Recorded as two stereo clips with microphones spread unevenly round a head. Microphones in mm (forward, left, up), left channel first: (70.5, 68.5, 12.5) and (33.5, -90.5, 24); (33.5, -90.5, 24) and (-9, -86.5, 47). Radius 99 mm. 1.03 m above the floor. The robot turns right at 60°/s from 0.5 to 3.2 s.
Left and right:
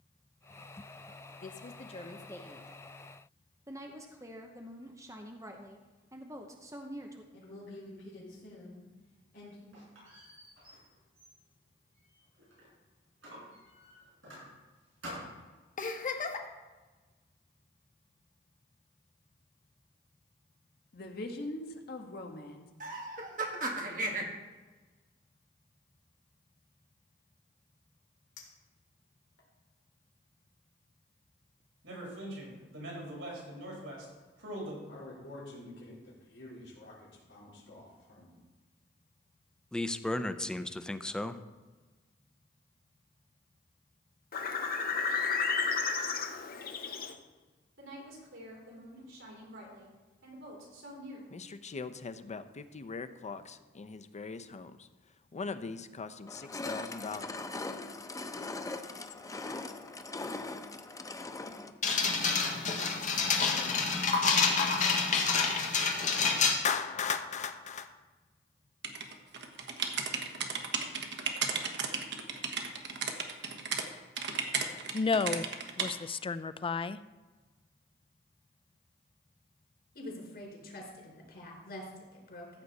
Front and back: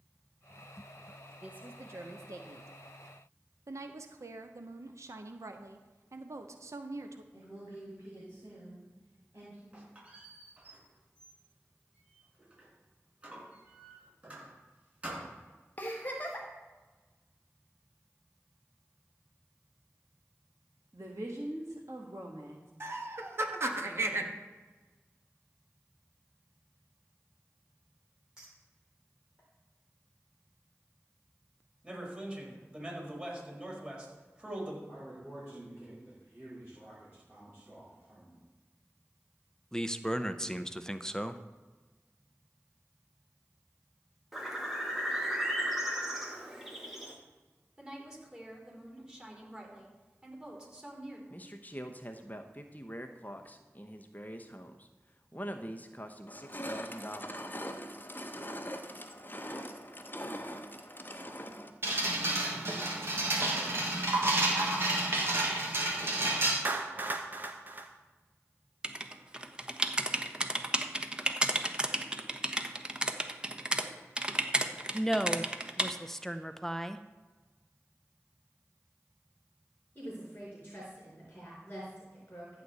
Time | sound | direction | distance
1.4 | a woman speaking | 90° left | 0.7 m
3.7 | a woman speaking | 175° right | 0.8 m
7.3 | a woman speaking | 125° left | 5 m
9.7 | a squeak | 130° right | 6.5 m
15.8 | a giggle | 40° left | 1.3 m
20.9 | a woman speaking | 115° left | 1.4 m
22.8 | laughter | 155° right | 1.8 m
28.4 | a clink | 90° left | 3 m
31.8 | a man speaking | 120° right | 5 m
34.9 | a man speaking | 105° left | 4 m
39.7 | a man speaking | 5° right | 0.7 m
44.3 | a bird | 70° left | 1.1 m
47.8 | a woman speaking | 115° right | 4 m
51.3 | a man speaking | 30° left | 0.8 m
56.3 | crushing | 10° left | 0.9 m
61.8 | dripping | 115° left | 1.4 m
66.7 | a clap | 105° left | 0.6 m
68.8 | writing | 105° right | 1.2 m
74.9 | a woman speaking | 35° left | 0.5 m
80.0 | a woman speaking | 50° left | 4.5 m